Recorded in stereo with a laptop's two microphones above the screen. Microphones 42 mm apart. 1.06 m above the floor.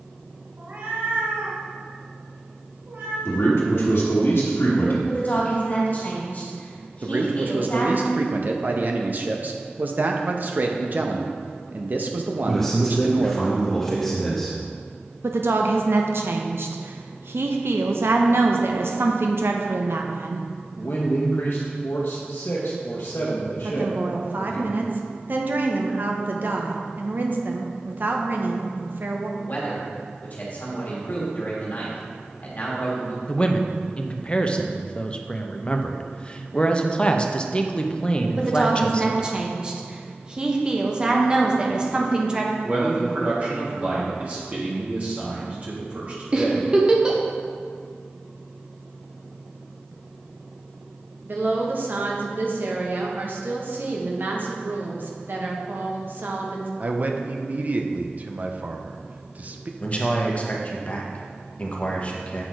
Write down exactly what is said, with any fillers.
The route which was the least frequented. The dog has then changed. The He route which was feels the that least frequented by the enemy's ships was that by the Strait of Magellan, and this was the And one since which the then, your North... final little face it is. But the dog has never changed. He feels and knows there is something dreadful in that man. Wind increased to force six or seven of the ship. Let them boil five minutes, then drain them out of the dye and rinse them without wringing in fair water. Weather, which had somewhat improved during the night, had now broken. The women, in comparison with those Graham remembered, were as a class distinctly plain and flat-chested. But the dog has never changed. He feels and knows there is something dreadful. Whether the production of life is fittingly assigned to the first day. Below the sides of this area are still seen the massive ruins that are called Solomon's. I went immediately to my farmer to speak. When shall I expect you back? Inquired Jacquet.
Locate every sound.
0.6 s a cat meowing: 60° right (ahead or behind), 2.0 m; by 3.1 s 75° right (ahead or behind), 4.5 m
3.2 s a man speaking: 75° left (ahead or behind), 1.3 m
5.1 s a woman speaking: 40° left (ahead or behind), 2.5 m
7.0 s a man speaking: 45° right (ahead or behind), 0.7 m
12.5 s a man speaking: 10° left (ahead or behind), 1.0 m
15.2 s a woman speaking: 70° right (ahead or behind), 0.6 m
20.8 s a man speaking: 65° left (ahead or behind), 0.9 m
23.6 s a woman speaking: 50° right (ahead or behind), 0.8 m
29.4 s a man speaking: 45° left (ahead or behind), 1.5 m
33.3 s a man speaking: 25° left (ahead or behind), 0.7 m
38.4 s a woman speaking: 20° right (ahead or behind), 0.8 m
42.6 s a man speaking: 40° right (ahead or behind), 1.7 m
46.3 s a giggle: 20° right (ahead or behind), 0.7 m
51.2 s a woman speaking: 55° right (ahead or behind), 1.0 m
56.8 s a man speaking: 40° right (ahead or behind), 0.6 m
59.8 s a man speaking: 35° left (ahead or behind), 1.2 m